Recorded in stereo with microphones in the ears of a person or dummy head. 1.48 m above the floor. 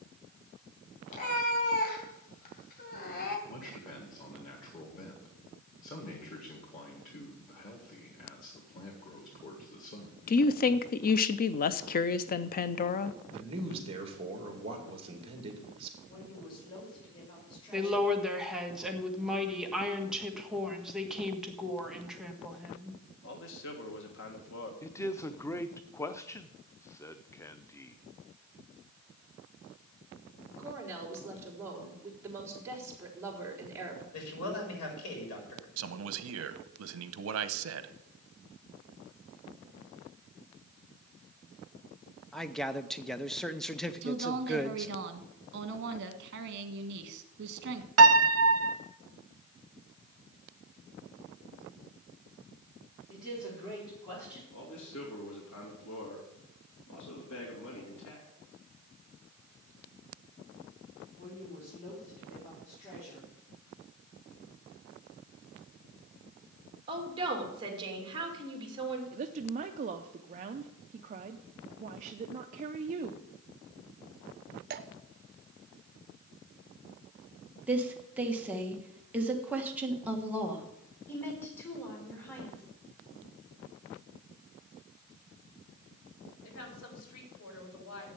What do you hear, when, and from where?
1.1 s a cat meowing: 40° left (ahead or behind), 3.5 m; by 3.4 s 50° left (ahead or behind), 2 m
3.5 s a man speaking: 45° left (ahead or behind), 1.9 m
10.3 s a woman speaking: 45° left (ahead or behind), 0.6 m
13.3 s a man speaking: 35° right (ahead or behind), 2.5 m
16.1 s a woman speaking: 25° left (ahead or behind), 5.5 m
17.7 s a woman speaking: 5° right (ahead or behind), 1.7 m
23.2 s a man speaking: 70° left (ahead or behind), 1.8 m
24.8 s a man speaking: 20° left (ahead or behind), 0.6 m
30.6 s a woman speaking: 15° right (ahead or behind), 4 m
34.1 s a man speaking: 85° left, 4 m
35.8 s a man speaking: 80° right, 0.9 m
42.3 s a man speaking: centre (ahead or behind), 0.7 m
44.0 s a woman speaking: 65° right (ahead or behind), 1.5 m
48.0 s a piano: 70° right (ahead or behind), 0.8 m
53.1 s a man speaking: 20° left (ahead or behind), 5 m
54.5 s a man speaking: 80° left, 3.5 m
61.2 s a woman speaking: 35° left (ahead or behind), 4 m
66.9 s a woman speaking: 30° right (ahead or behind), 2.5 m
69.1 s a woman speaking: 45° right (ahead or behind), 0.7 m
74.7 s dripping: 45° right (ahead or behind), 0.6 m
77.7 s a woman speaking: 10° right (ahead or behind), 1.4 m
81.1 s a woman speaking: 10° left (ahead or behind), 4 m
86.4 s a woman speaking: 80° left, 4.5 m